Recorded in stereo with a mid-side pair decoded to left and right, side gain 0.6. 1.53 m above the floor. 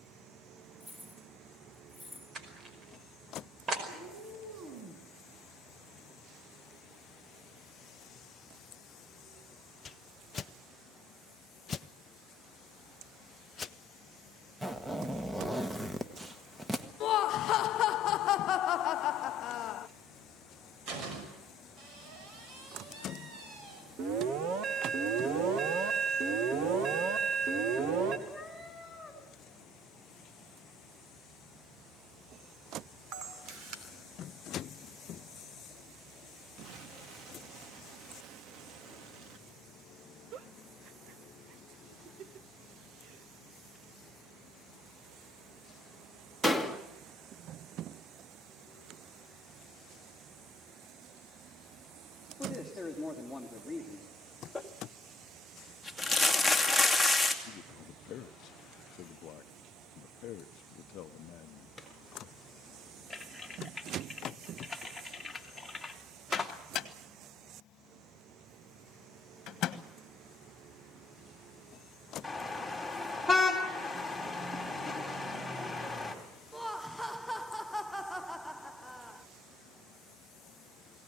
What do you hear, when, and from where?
0.8 s keys jangling: 5° right, 8 m; by 2.2 s 10° right, 7 m
2.4 s crushing: 35° right, 5 m
3.9 s a cat meowing: 40° right, 6 m
9.8 s a whoosh: 35° left, 0.7 m
14.6 s a zipper: 5° right, 1.6 m
17.0 s laughter: 60° left, 0.6 m
20.9 s a door slam: 60° right, 6.5 m
24.0 s an alarm: 55° right, 2.5 m
28.3 s a cat meowing: 10° left, 5 m
33.1 s a camera shutter: 60° right, 3 m
36.6 s an explosion: 55° right, 3 m
40.3 s a giggle: 55° right, 0.7 m
46.4 s a door slam: straight ahead, 2.0 m
52.4 s a man speaking: 5° left, 3.5 m
54.5 s crumpling: 5° left, 2.5 m
57.5 s a man speaking: 60° left, 0.8 m
61.8 s a pop: 10° left, 4.5 m
63.1 s typing on a keyboard: 15° left, 2.5 m
66.3 s a microwave: 55° left, 1.5 m
72.2 s a car horn: 10° left, 4 m
76.5 s laughter: straight ahead, 0.9 m